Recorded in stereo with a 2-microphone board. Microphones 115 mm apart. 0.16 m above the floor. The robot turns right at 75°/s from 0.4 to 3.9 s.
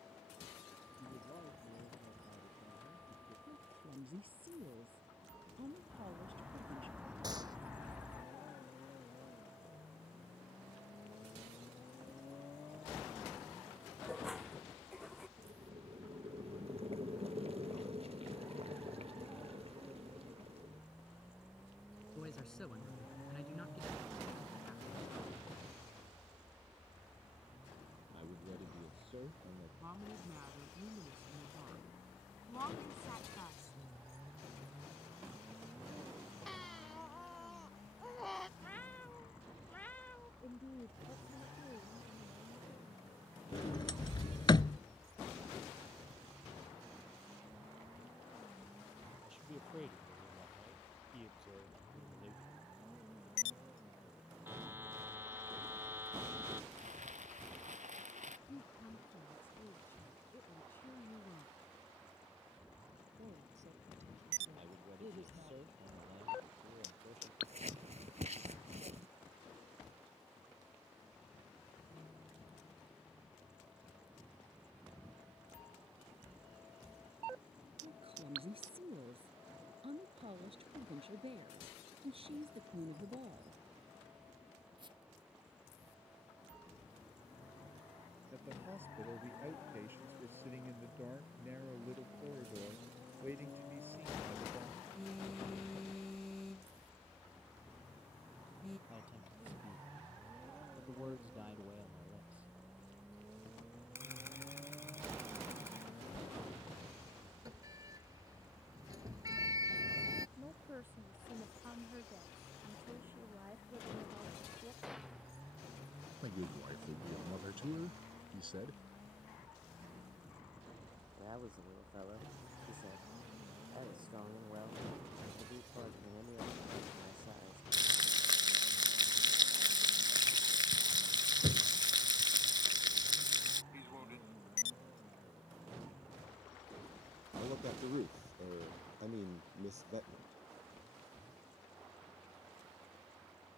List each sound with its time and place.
1.0 s a man speaking: 20° left; by 3.4 s 165° right
3.5 s a woman speaking: 90° right; by 6.9 s 55° right
5.9 s a bird: 10° right (ahead or behind)
7.2 s a gunshot: 35° right (ahead or behind)
14.0 s dishes clattering: 5° right (ahead or behind)
15.4 s boiling: 55° right (ahead or behind)
22.1 s a man speaking: 5° left (ahead or behind)
28.1 s a man speaking: 55° right (ahead or behind)
29.8 s a woman speaking: 20° right (ahead or behind)
32.5 s a woman speaking: 25° left (ahead or behind)
36.5 s a baby crying: centre (ahead or behind)
38.6 s a cat meowing: 15° left (ahead or behind)
40.4 s a woman speaking: 20° left (ahead or behind)
43.5 s a sliding door: 40° left (ahead or behind)
49.2 s a man speaking: 5° right (ahead or behind)
54.5 s a buzzer: 20° right (ahead or behind)
56.7 s crumpling: 85° right
58.5 s a woman speaking: 20° left (ahead or behind)
63.2 s a woman speaking: 70° right (ahead or behind)
64.6 s a man speaking: 65° right (ahead or behind)
67.4 s scissors: 70° right (ahead or behind)
71.9 s a piano: 5° left (ahead or behind)
77.8 s a woman speaking: 55° right (ahead or behind)
84.8 s a squeak: 40° right (ahead or behind)
88.3 s a man speaking: 20° right (ahead or behind)
94.9 s a phone buzzing: 5° left (ahead or behind)
98.9 s a man speaking: 10° right (ahead or behind)
104.0 s a camera shutter: 20° right (ahead or behind)
106.1 s a sliding door: 30° right (ahead or behind)
110.4 s a woman speaking: 15° right (ahead or behind)
114.8 s a gunshot: 5° right (ahead or behind)
116.2 s a man speaking: 45° right (ahead or behind)
121.2 s a man speaking: 40° right (ahead or behind)
127.7 s frying: 40° right (ahead or behind)
133.7 s a man speaking: 20° right (ahead or behind)
137.4 s a man speaking: 70° right (ahead or behind)